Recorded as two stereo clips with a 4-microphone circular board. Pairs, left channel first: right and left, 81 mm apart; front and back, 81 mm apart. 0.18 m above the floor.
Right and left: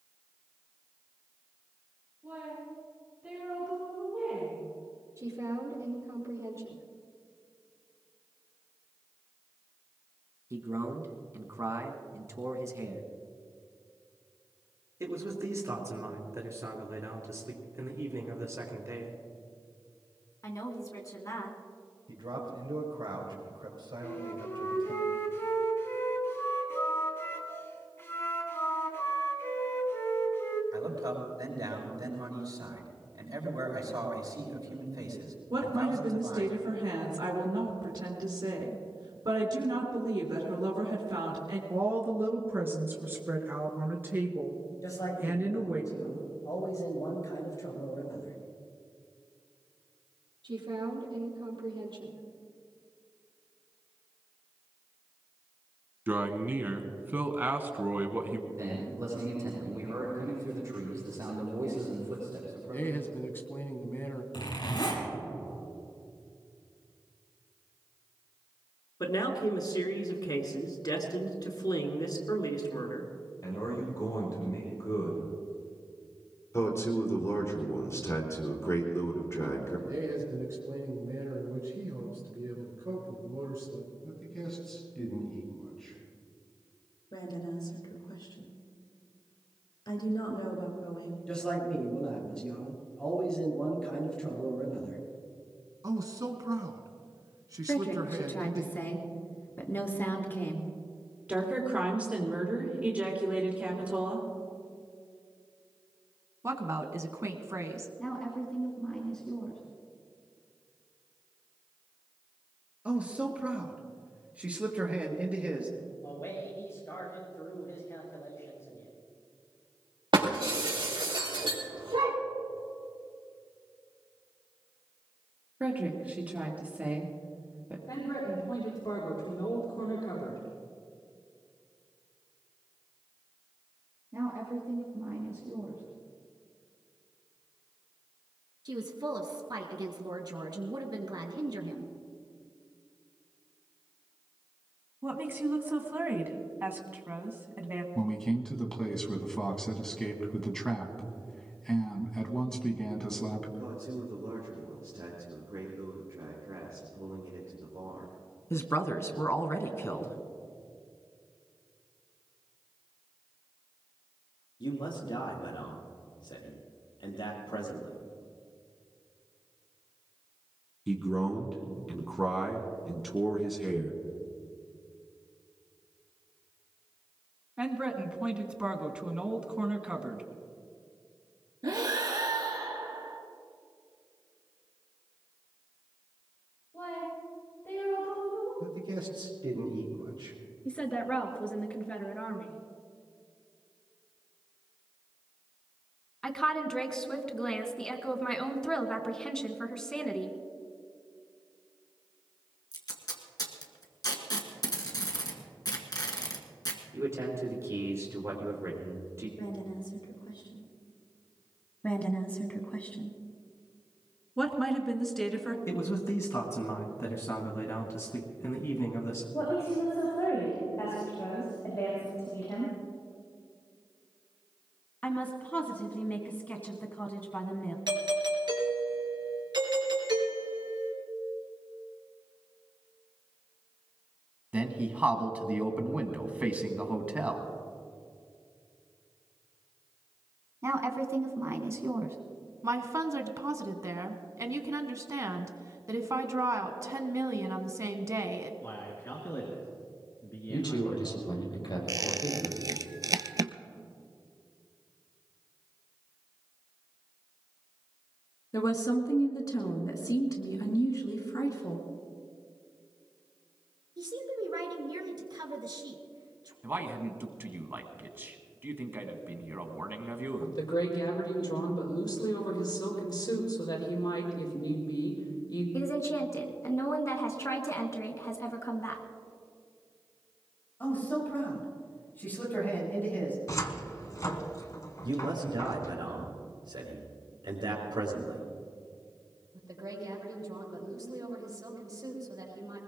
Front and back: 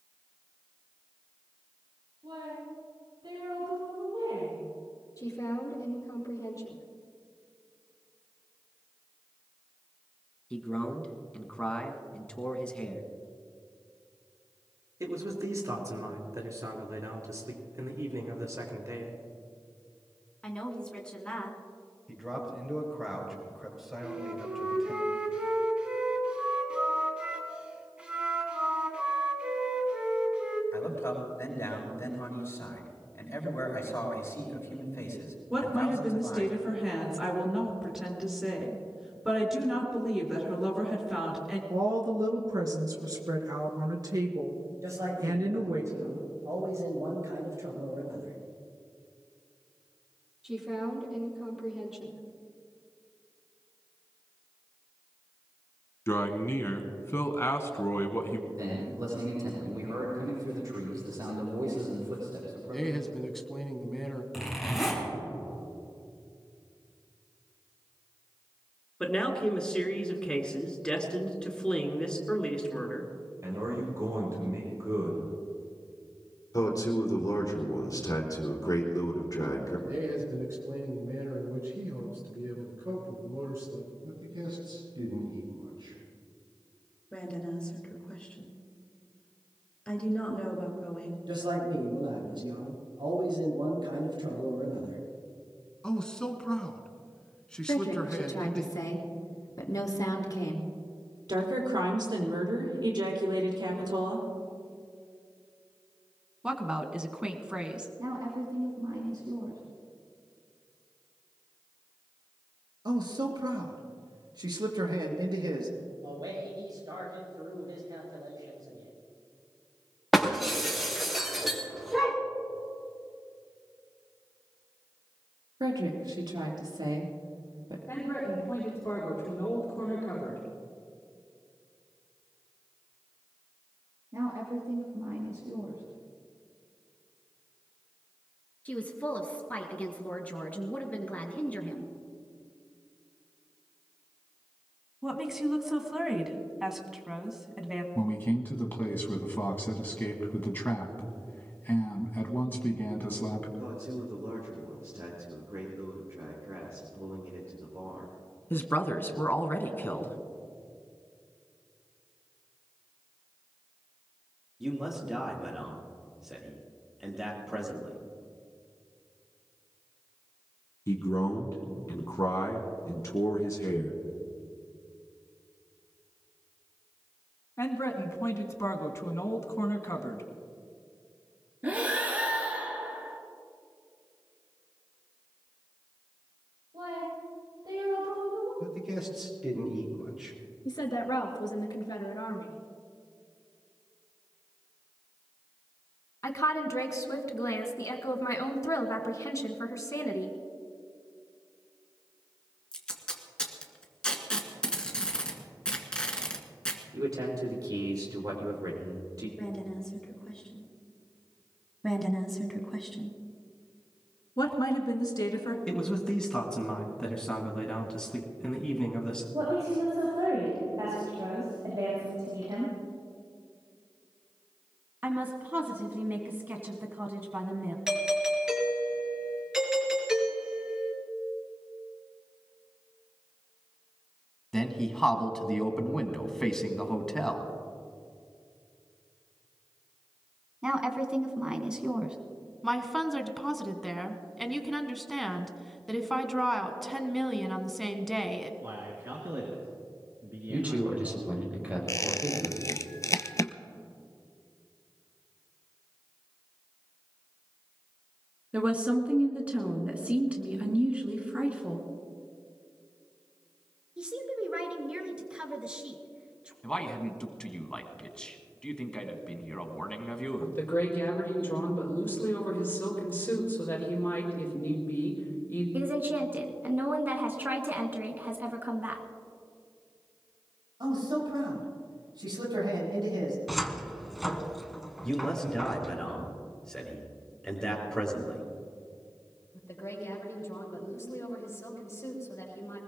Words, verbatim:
Why, they're all going away. She frowned in comprehension. He groaned and cried and tore his hair. It was with these thoughts in mind that Usanga lay down to sleep in the evening of the second day. I know he's rich in that. He dropped into a crouch and crept silently up to the pillow. I looked up, then down, then on each side, and everywhere I saw a sea of human faces. What might have been the state of her hands, I will not pretend to say, but I do not believe that her lover had found any. All the little presents were spread out on a table, just like and in a waiting, always in one kind of trouble or another. She frowned in comprehension. Drawing near, Phil asked Roy what he... Then, listening intently, we heard coming through the trees the sound of voices and footsteps approaching. A has been explaining the manner... But now came a series of cases destined to fling this earliest murder. And are you going to make good? Oh, two of the larger ones tied to a great load of dried carpet. A has been explaining the manner in which he hopes to be able to cope with the motor slip, but the guests didn't eat much. Brandon answered her question. I do not know about growing. Just like me when I was young, always in one kind of trouble or another. I was so proud. She Frederick, slipped her head. She tried to say, but no sound came. Darker crimes than murder, ejaculated Capitola. Walkabout is a quaint phrase. Now everything of mine is yours. Oh, so proud. She slipped her hand into his. Away he started through his calculations again. Frederick, she tried to say, but Ben Breton pointed Fargo to an old corner cupboard. Now everything of mine is yours. She was full of spite against Lord George and would have been glad to injure him. What makes you look so flurried? Asked Rose, advancing. When we came to the place where the fox had escaped with the trap, Anne at once began to slap. Oh, two of the larger ones tied to a great load of dried grass and pulling it into the barn. His brothers were already killed. You must die, madame, said he, and that presently. He groaned and cried and tore his hair. Ben Breton pointed Spargo to an old corner cupboard. Why, they are all going. But the guests didn't eat much. He said that Ralph was in the Confederate Army. I caught in Drake's swift glance the echo of my own thrill of apprehension for her sanity. You attend to the keys to what you have written to... Brandon answered her question. Brandon answered her question. What might have been the state of her... It was with these thoughts in mind that Usanga lay down to sleep in the evening of this... What makes you look so flurried? asked Rose, advancing to meet him. I must positively make a sketch of the cottage by the mill. Then he hobbled to the open window facing the hotel. Now everything of mine is yours. My funds are deposited there, and you can understand that if I draw out ten million on the same day, it... Why, I calculated it. You two are disappointed to cut four fingers. There was something in the tone that seemed to me unusually frightful. He seemed to be writing merely to cover the sheet. If I hadn't took to you like pitch, do you think I'd have been here a warning of you? The grey gabardine drawn but loosely over his silken suit so that he might, if need be, eat... It is enchanted, and no one that has tried to enter it has ever come back. Oh, so proud. She slipped her hand into his. You must die, madame, said he, and that presently. With the grey gabardine drawn but loosely over his silken suit so that he might...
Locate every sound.
2.2 s a woman speaking: 155° left, 7.5 m; by 4.7 s 175° left, 8 m
5.2 s a woman speaking: 40° left, 4.5 m
10.5 s a man speaking: 70° left, 1.5 m
15.0 s a man speaking: 135° left, 3.5 m
20.4 s a woman speaking: 75° right, 2 m
22.1 s a man speaking: 95° left, 4.5 m
24.0 s a flute: 115° right, 2 m
30.7 s a man speaking: 55° left, 5.5 m
35.5 s a woman speaking: 95° left, 3 m
41.7 s a woman speaking: 150° left, 2.0 m
44.8 s a man speaking: 130° right, 5.5 m
50.4 s a woman speaking: 95° left, 4.5 m
56.1 s a man speaking: 35° left, 1.3 m
58.5 s a man speaking: 140° left, 5.5 m
62.7 s a man speaking: 85° right, 1.2 m
64.3 s a zipper: 95° right, 6.5 m
69.0 s a man speaking: 75° right, 2.5 m
73.4 s a man speaking: 130° right, 5.5 m
76.5 s a man speaking: 40° right, 4 m
79.9 s a man speaking: 135° left, 3.5 m
84.0 s a man speaking: 175° right, 6.5 m
87.1 s a woman speaking: 75° right, 4 m
91.3 s a man speaking: 170° right, 6 m
95.8 s a man speaking: 75° left, 1.6 m
97.7 s a woman speaking: 30° right, 3 m
101.3 s a woman speaking: 160° left, 4 m
106.4 s a woman speaking: 110° left, 1.4 m
108.0 s a woman speaking: 170° right, 2.5 m
112.8 s a man speaking: 160° left, 2.5 m
116.0 s a man speaking: 145° right, 7 m
120.1 s breaking glass: 90° left, 4 m
125.6 s a woman speaking: 160° left, 3.5 m
127.9 s a man speaking: 60° right, 5 m
134.1 s a woman speaking: 140° left, 2.5 m
138.7 s a woman speaking: 70° left, 2.5 m
145.0 s a woman speaking: 100° left, 1.5 m
147.9 s a man speaking: 15° right, 1.4 m
153.6 s a man speaking: 135° left, 3.5 m
158.5 s a woman speaking: 50° right, 1.4 m
164.6 s a man speaking: 95° right, 3.5 m
170.9 s a man speaking: straight ahead, 1.3 m
177.6 s a man speaking: 20° left, 1.7 m
181.6 s breathing: 115° left, 3 m
186.7 s a woman speaking: 150° right, 7 m
188.6 s a man speaking: 95° left, 4.5 m
190.7 s a woman speaking: 15° right, 2.5 m
196.2 s a woman speaking: 10° right, 1.5 m
202.7 s tape being pulled: 75° right, 1.9 m
206.9 s a man speaking: 145° left, 4.5 m
209.4 s a woman speaking: 80° right, 4.5 m
211.8 s a woman speaking: 85° right, 1.0 m
214.4 s a woman speaking: 5° right, 2 m
215.7 s a man speaking: 75° right, 1.7 m
219.3 s a woman speaking: 140° right, 6 m
225.0 s a woman speaking: 140° right, 1.2 m
227.9 s a doorbell: 100° left, 5 m
234.5 s a man speaking: 70° left, 1.4 m
240.6 s a woman speaking: 105° left, 1.4 m
242.6 s a woman speaking: 85° left, 1.2 m
248.6 s a man speaking: 135° right, 2 m
250.5 s a man speaking: 110° right, 5.5 m
251.9 s a squeak: 50° left, 0.5 m
258.5 s a woman speaking: 110° right, 2 m
264.0 s a woman speaking: 105° left, 2 m
266.6 s a man speaking: 65° left, 1.4 m
270.4 s a woman speaking: 65° right, 5 m
275.7 s a woman speaking: 125° right, 1.9 m
280.8 s a man speaking: 155° right, 7 m
283.5 s a cupboard door: 90° right, 1.2 m
285.0 s a man speaking: 80° left, 3.5 m
289.5 s a woman speaking: 50° left, 5 m